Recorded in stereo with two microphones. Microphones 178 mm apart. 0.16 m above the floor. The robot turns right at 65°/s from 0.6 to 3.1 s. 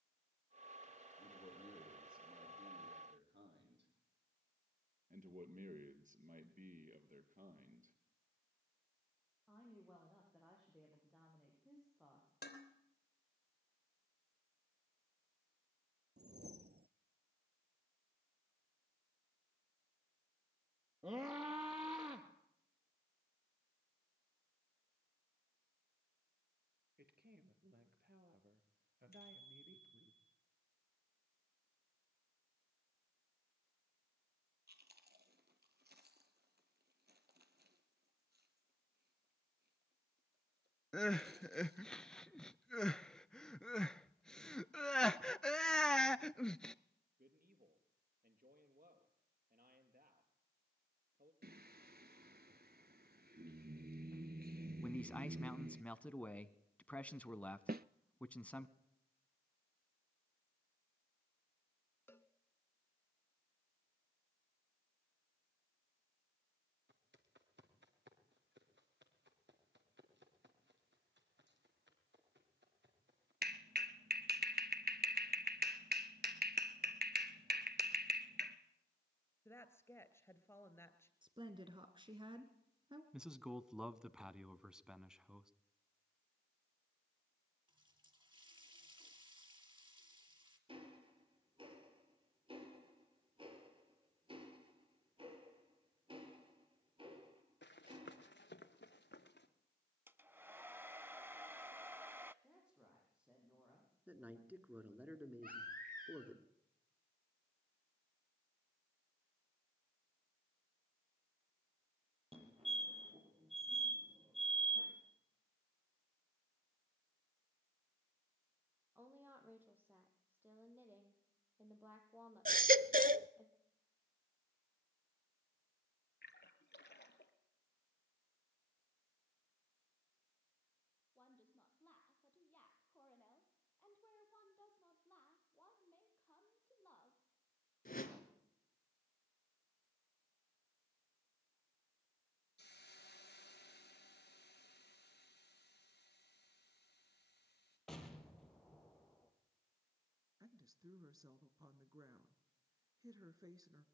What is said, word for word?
And to what myriads might be of their kind. And to what myriads might be of their kind. I knew well enough that I should be able to dominate his thoughts. Ah! It came at length, however, and I immediately... Good and evil, and joy and woe, and I and thou. When these ice mountains melted away, depressions were left, which in some that sketch had fallen that ch- splendid hawk she had. Oh. Missus Gold loved the patio of her Spanish host. That's right, said Nora. That night Dick wrote a letter to Maisie, full of it. Only Aunt Rachel sat, still and knitting, in the black walnut. One does not laugh at a yak, Coronel, and where one does not laugh, one may come to love. Agnes threw herself upon the ground, hid her face in her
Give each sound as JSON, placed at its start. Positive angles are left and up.
{"t": 1.2, "sound": "a man speaking", "azimuth_deg": 145, "distance_m": 8.5}
{"t": 5.1, "sound": "a man speaking", "side_deg": -45, "distance_m": 3.0}
{"t": 9.5, "sound": "a woman speaking", "side_deg": 0, "distance_m": 6.5}
{"t": 12.4, "sound": "dishes clattering", "side_deg": 70, "distance_m": 3.0}
{"t": 16.2, "sound": "a whoosh", "side_deg": -70, "distance_m": 0.5}
{"t": 21.0, "sound": "a scream", "side_deg": -20, "distance_m": 2.0}
{"t": 27.0, "sound": "a woman speaking", "side_deg": -65, "distance_m": 3.5}
{"t": 29.1, "sound": "a bicycle bell", "side_deg": 60, "distance_m": 8.0}
{"t": 34.7, "sound": "chewing", "side_deg": -65, "distance_m": 2.5}
{"t": 40.9, "sound": "crying", "side_deg": 5, "distance_m": 0.6}
{"t": 47.2, "sound": "a man speaking", "side_deg": -55, "distance_m": 4.0}
{"t": 51.4, "sound": "singing", "side_deg": -65, "distance_m": 1.0}
{"t": 54.8, "sound": "a man speaking", "side_deg": 10, "distance_m": 1.1}
{"t": 57.7, "sound": "a snare drum", "side_deg": -60, "distance_m": 0.6}
{"t": 62.1, "sound": "a cowbell", "side_deg": 15, "distance_m": 1.2}
{"t": 66.9, "sound": "footsteps", "side_deg": -80, "distance_m": 4.0}
{"t": 73.4, "sound": "a clap", "side_deg": -65, "distance_m": 1.9}
{"t": 79.5, "sound": "a woman speaking", "side_deg": 15, "distance_m": 2.0}
{"t": 81.2, "sound": "a woman speaking", "side_deg": -25, "distance_m": 2.0}
{"t": 83.1, "sound": "a man speaking", "side_deg": -5, "distance_m": 1.1}
{"t": 87.7, "sound": "a running tap", "side_deg": -25, "distance_m": 2.5}
{"t": 90.7, "sound": "ticking", "side_deg": -30, "distance_m": 3.5}
{"t": 97.6, "sound": "running footsteps", "side_deg": 85, "distance_m": 2.5}
{"t": 100.1, "sound": "a hair dryer", "side_deg": -10, "distance_m": 0.7}
{"t": 102.4, "sound": "a woman speaking", "side_deg": -5, "distance_m": 8.0}
{"t": 104.1, "sound": "a man speaking", "side_deg": -10, "distance_m": 2.5}
{"t": 105.4, "sound": "a baby crying", "side_deg": -55, "distance_m": 6.0}
{"t": 112.3, "sound": "a fire alarm", "side_deg": -35, "distance_m": 8.0}
{"t": 119.0, "sound": "a woman speaking", "side_deg": -10, "distance_m": 5.5}
{"t": 122.5, "sound": "a baby crying", "side_deg": -50, "distance_m": 0.6}
{"t": 126.2, "sound": "a splash", "side_deg": 70, "distance_m": 2.5}
{"t": 131.2, "sound": "a woman speaking", "side_deg": 10, "distance_m": 5.0}
{"t": 137.8, "sound": "a whoosh", "side_deg": 55, "distance_m": 2.5}
{"t": 142.6, "sound": "a hiss", "side_deg": 70, "distance_m": 5.5}
{"t": 147.9, "sound": "an explosion", "side_deg": 0, "distance_m": 4.0}
{"t": 150.4, "sound": "a woman speaking", "side_deg": -20, "distance_m": 1.9}